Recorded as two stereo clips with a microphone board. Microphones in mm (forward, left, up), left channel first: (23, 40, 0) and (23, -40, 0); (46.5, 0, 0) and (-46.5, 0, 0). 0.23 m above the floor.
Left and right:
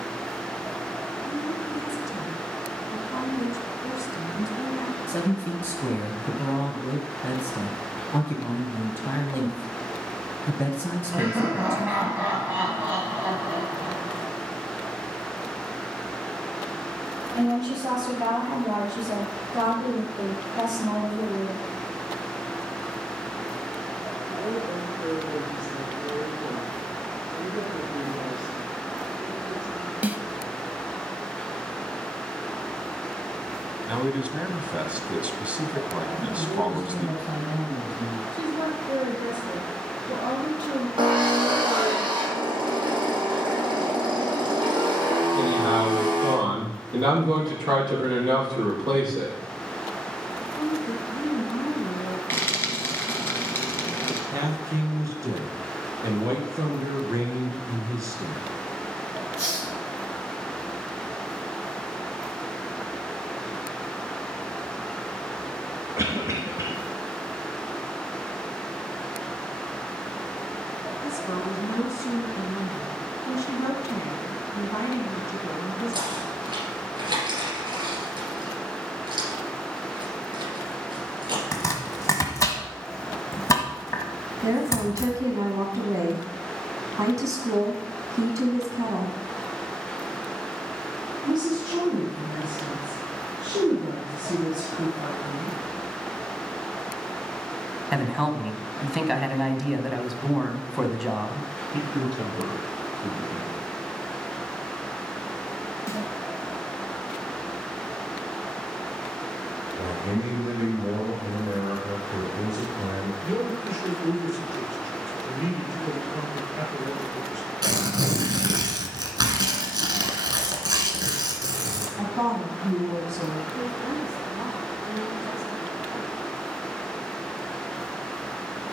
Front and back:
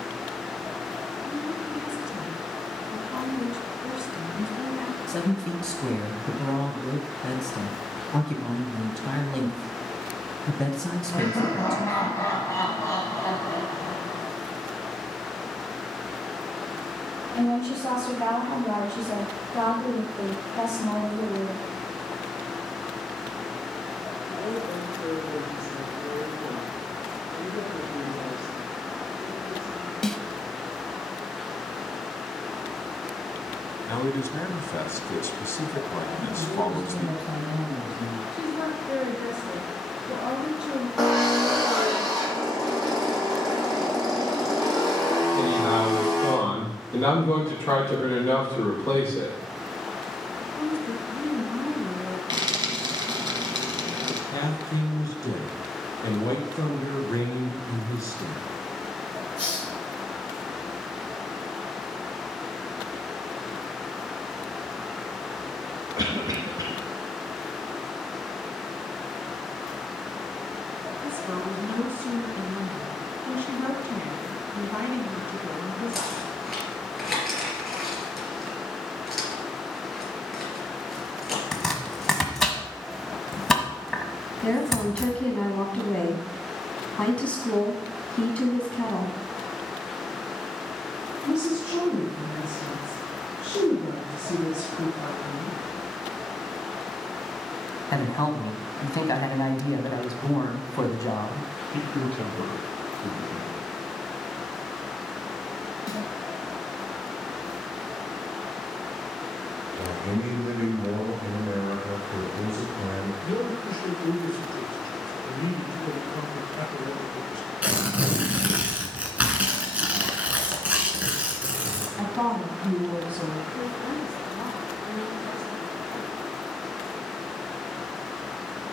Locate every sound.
1.2 s a woman speaking: 105° left, 1.4 m
5.1 s a man speaking: 70° left, 1.1 m
11.1 s laughter: 35° right, 1.9 m
17.3 s a woman speaking: 60° right, 5.5 m
24.3 s a woman speaking: 55° right, 6 m
30.0 s a snare drum: 75° right, 0.7 m
33.9 s a man speaking: 30° right, 1.1 m
36.1 s a man speaking: 30° right, 5 m
38.3 s a woman speaking: 100° right, 4 m
41.0 s a drill: 90° right, 4 m
45.4 s a man speaking: 70° right, 6 m
50.4 s a woman speaking: 120° left, 1.8 m
52.3 s frying: 150° left, 1.9 m
54.3 s a man speaking: 50° right, 2.5 m
59.4 s a hiss: 40° right, 5 m
66.0 s a cough: 140° right, 3.5 m
71.0 s a woman speaking: 120° left, 2 m
75.9 s knocking: 90° right, 3 m
81.5 s chopping: 85° left, 1.5 m
84.4 s a woman speaking: 70° right, 1.7 m
91.2 s a woman speaking: 60° right, 4.5 m
97.9 s a woman speaking: 5° right, 1.4 m
101.7 s a man speaking: 70° right, 4.5 m
105.9 s a snare drum: 40° left, 1.3 m
109.8 s a man speaking: 120° right, 3.5 m
113.2 s a man speaking: 35° right, 4 m
117.6 s tearing paper: 110° right, 1.3 m
122.0 s a woman speaking: 110° right, 1.4 m
123.5 s a woman speaking: 45° right, 6 m